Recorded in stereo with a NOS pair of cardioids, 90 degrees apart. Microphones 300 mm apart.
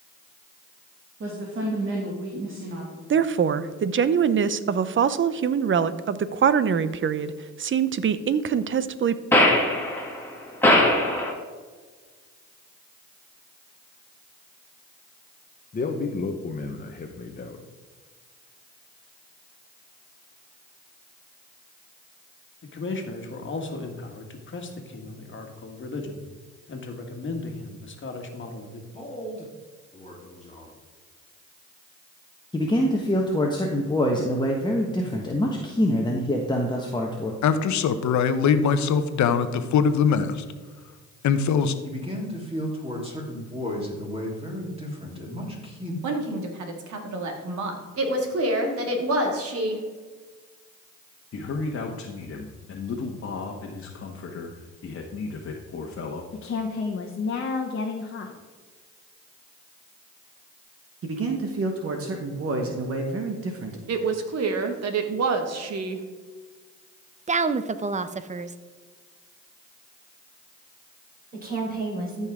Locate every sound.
1.2 s a woman speaking: 45° right, 2 m
3.1 s a woman speaking: 40° right, 0.7 m
9.3 s a gunshot: 5° left, 2.5 m
15.7 s a man speaking: 30° left, 1.0 m
22.6 s a man speaking: 40° left, 1.8 m
28.9 s a man speaking: 20° left, 3.5 m
32.5 s a man speaking: 15° left, 1.3 m
37.4 s a man speaking: 70° left, 1.0 m
41.8 s a man speaking: 20° right, 3.5 m
46.0 s a woman speaking: 70° right, 2 m
48.0 s a woman speaking: 50° right, 2.5 m
51.3 s a man speaking: 45° left, 1.3 m
56.3 s a woman speaking: 45° left, 1.2 m
61.0 s a man speaking: 50° right, 1.3 m
63.9 s a woman speaking: 60° right, 1.6 m
67.3 s a woman speaking: 25° right, 0.7 m
71.3 s a woman speaking: 30° right, 4 m